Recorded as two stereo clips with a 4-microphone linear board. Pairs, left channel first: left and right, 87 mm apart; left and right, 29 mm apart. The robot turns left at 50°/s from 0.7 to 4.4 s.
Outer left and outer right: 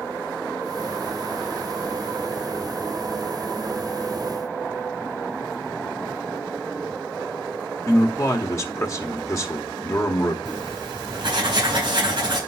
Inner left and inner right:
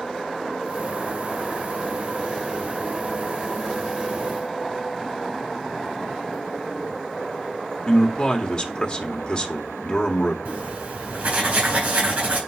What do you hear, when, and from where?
7.9 s a man speaking: 35° left (ahead or behind), 1.4 m
10.4 s writing: 60° right (ahead or behind), 4 m